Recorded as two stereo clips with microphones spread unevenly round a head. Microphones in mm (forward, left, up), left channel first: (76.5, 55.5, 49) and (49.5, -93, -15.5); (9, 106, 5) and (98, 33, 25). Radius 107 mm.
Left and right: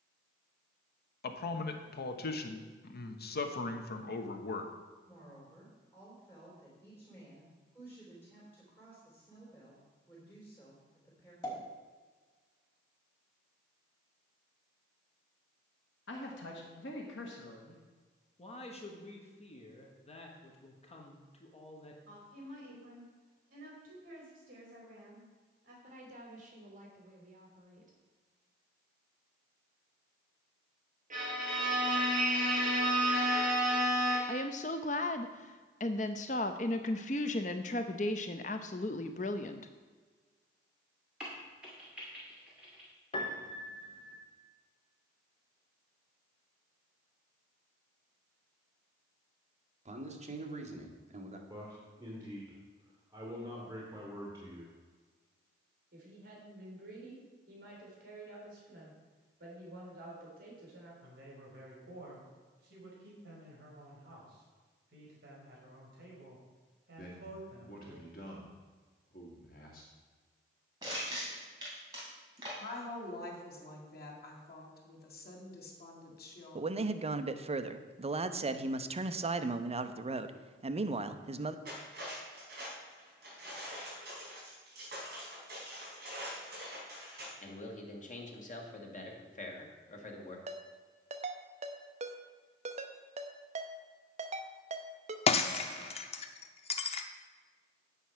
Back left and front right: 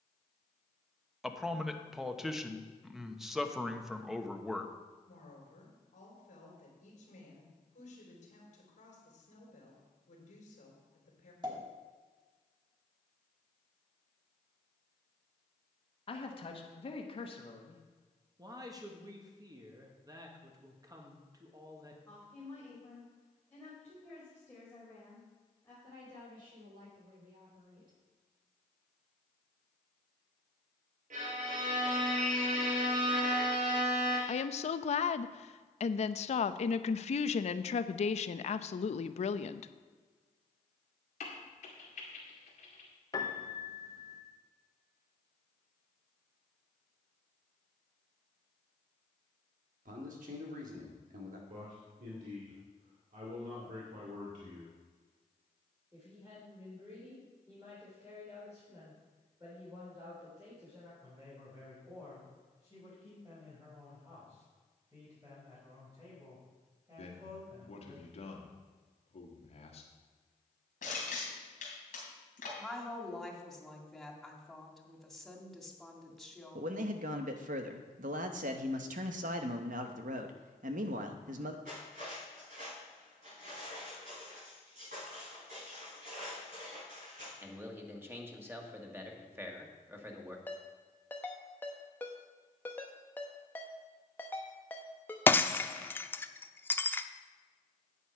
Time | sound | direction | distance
1.2 | a man speaking | 55° left | 1.2 m
5.1 | a woman speaking | 165° left | 3.5 m
11.4 | a pop | 10° left | 5 m
16.1 | a man speaking | 115° left | 1.2 m
18.4 | a man speaking | 20° left | 1.5 m
22.1 | a woman speaking | 135° right | 4.5 m
25.8 | a woman speaking | 70° right | 3 m
31.1 | a violin | 60° right | 4.5 m
34.3 | a woman speaking | 140° left | 0.5 m
41.2 | a crack | 175° left | 2.0 m
43.1 | a piano | 155° left | 1.1 m
49.9 | a man speaking | 65° right | 1.8 m
51.5 | a man speaking | 30° right | 2.5 m
55.9 | a woman speaking | 115° right | 3.5 m
61.0 | a man speaking | 115° right | 4.5 m
67.0 | a man speaking | 135° left | 1.8 m
70.8 | crushing | 175° right | 3 m
72.6 | a woman speaking | 55° left | 2.5 m
76.5 | a man speaking | 65° right | 0.8 m
81.7 | cutlery clinking | 85° right | 5 m
87.4 | a man speaking | 35° left | 2 m
90.5 | a ringtone | 145° right | 0.6 m
95.3 | breaking glass | 65° left | 0.7 m